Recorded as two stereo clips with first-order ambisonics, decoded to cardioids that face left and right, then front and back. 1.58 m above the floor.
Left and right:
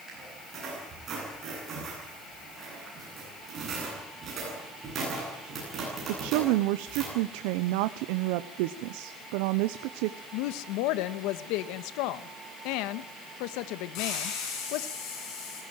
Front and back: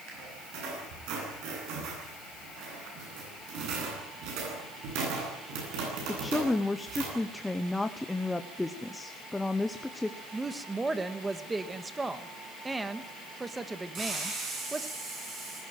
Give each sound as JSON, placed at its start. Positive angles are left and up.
{"t": 0.1, "sound": "a squeak", "azimuth_deg": -155, "distance_m": 9.5}
{"t": 6.1, "sound": "a woman speaking", "azimuth_deg": -85, "distance_m": 0.8}
{"t": 10.3, "sound": "a woman speaking", "azimuth_deg": 100, "distance_m": 1.3}
{"t": 13.9, "sound": "a hiss", "azimuth_deg": 120, "distance_m": 8.0}